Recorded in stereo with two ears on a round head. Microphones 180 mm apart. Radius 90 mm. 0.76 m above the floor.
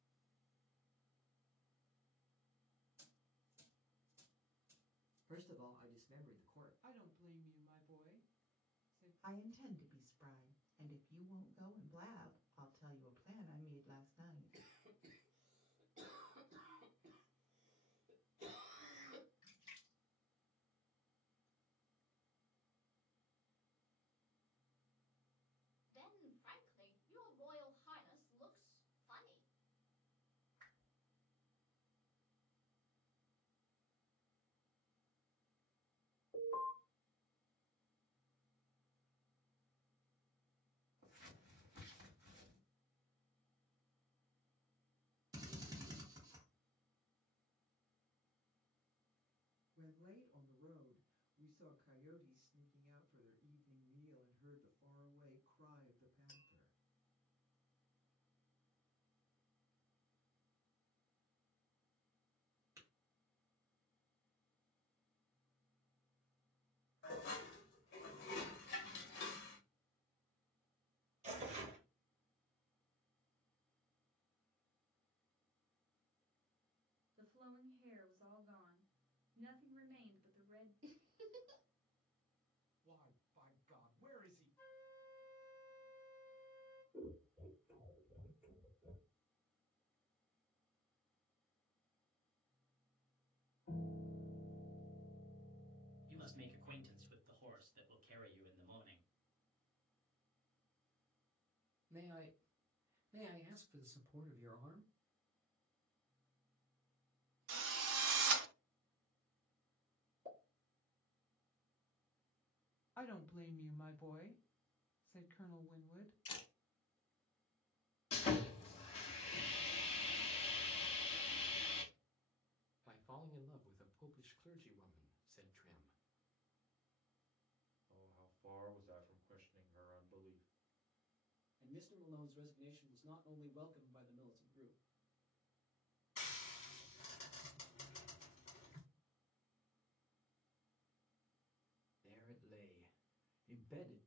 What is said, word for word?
First of all, I dismembered the corpse. I don't blame you, my boy, said... I intend to be spry, and if you won't go and blab, I'll tell you a plan I made last night. Then, frankly, your Royal Highness looks funny. When late on the road, we saw coyotes sneaking out for their evening meal and heard the faraway cry of the panther. The flowing hair was all gone. Nothing remained but the red... Why, by God, where is he? You must make acquaintance with the horse that will carry you in the morning. May I... may I ask for the support of your arm? I don't blame you, my boy, said Colonel Winwood. By falling in love with a popish clergywoman, said Trim. Oh, how far was I from questioning her unbelief. And Mister Malone's resignation was not only welcomed by the militant group. There it lay, embedded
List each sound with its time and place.
3.0 s a dropped coin: 15° right (ahead or behind), 1.0 m
5.3 s a man speaking: 40° right (ahead or behind), 1.4 m
6.8 s a woman speaking: 40° right (ahead or behind), 0.8 m
9.2 s a woman speaking: 15° right (ahead or behind), 1.2 m
14.5 s a cough: 35° right (ahead or behind), 1.2 m
19.4 s a splash: 25° left (ahead or behind), 1.5 m
25.9 s a woman speaking: 10° left (ahead or behind), 1.3 m
30.6 s a whoosh: 40° right (ahead or behind), 1.4 m
36.3 s an alarm: 15° left (ahead or behind), 1.5 m
41.0 s scissors: 40° right (ahead or behind), 1.8 m
45.3 s a drill: 20° right (ahead or behind), 0.8 m
49.8 s a woman speaking: 45° right (ahead or behind), 1.8 m
56.3 s tapping: 20° left (ahead or behind), 1.4 m
62.8 s tapping: 15° right (ahead or behind), 1.1 m
67.0 s dishes clattering: 55° left (ahead or behind), 0.9 m
71.2 s tearing paper: 35° right (ahead or behind), 0.7 m
77.2 s a woman speaking: 35° right (ahead or behind), 1.2 m
80.8 s a giggle: 40° right (ahead or behind), 1.5 m
82.8 s a man speaking: 40° right (ahead or behind), 1.3 m
84.6 s a flute: 10° left (ahead or behind), 0.5 m
86.9 s scissors: 10° right (ahead or behind), 1.1 m
93.7 s a piano: 45° left (ahead or behind), 1.0 m
96.1 s a man speaking: 45° right (ahead or behind), 1.1 m
101.9 s a man speaking: 15° right (ahead or behind), 0.6 m
107.5 s a drill: 65° right (ahead or behind), 0.6 m
110.2 s a pop: 40° right (ahead or behind), 1.2 m
113.0 s a woman speaking: 10° left (ahead or behind), 0.6 m
116.3 s a camera shutter: 30° left (ahead or behind), 0.7 m
118.1 s sawing: 30° left (ahead or behind), 0.7 m
122.9 s a man speaking: 5° left (ahead or behind), 0.6 m
127.9 s a man speaking: 45° right (ahead or behind), 1.0 m
131.6 s a man speaking: 20° right (ahead or behind), 1.2 m
136.2 s frying: 30° left (ahead or behind), 1.3 m
142.0 s a man speaking: centre (ahead or behind), 0.5 m